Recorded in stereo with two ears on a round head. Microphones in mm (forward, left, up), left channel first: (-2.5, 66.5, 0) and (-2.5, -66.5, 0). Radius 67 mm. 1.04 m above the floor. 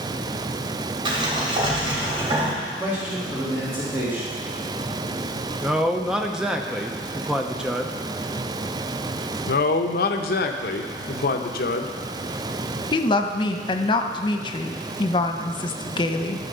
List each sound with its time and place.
1.1 s a sliding door: 35° right (ahead or behind), 2.5 m
2.6 s a man speaking: 15° right (ahead or behind), 1.7 m
5.6 s a man speaking: 5° right (ahead or behind), 0.6 m
9.5 s a man speaking: 70° left (ahead or behind), 0.8 m
12.9 s a woman speaking: 30° left (ahead or behind), 0.7 m